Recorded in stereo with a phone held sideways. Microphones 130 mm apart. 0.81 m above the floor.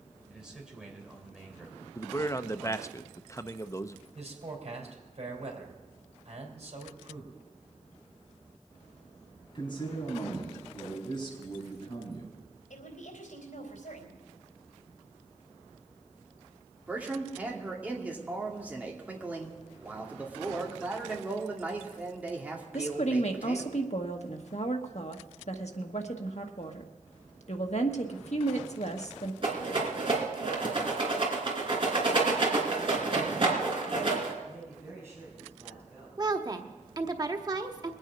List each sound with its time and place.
0.3 s a man speaking: 5° right (ahead or behind), 3 m
1.9 s a man speaking: 25° left (ahead or behind), 0.5 m
4.2 s a man speaking: 55° right (ahead or behind), 3.5 m
9.6 s a man speaking: 35° left (ahead or behind), 5 m
12.7 s a woman speaking: 80° left, 3.5 m
16.9 s a man speaking: 10° right (ahead or behind), 2.5 m
22.7 s a woman speaking: 60° left (ahead or behind), 1.2 m
29.4 s a rattle: 40° right (ahead or behind), 3 m
34.4 s a man speaking: 20° right (ahead or behind), 4.5 m
36.2 s a woman speaking: 30° right (ahead or behind), 1.2 m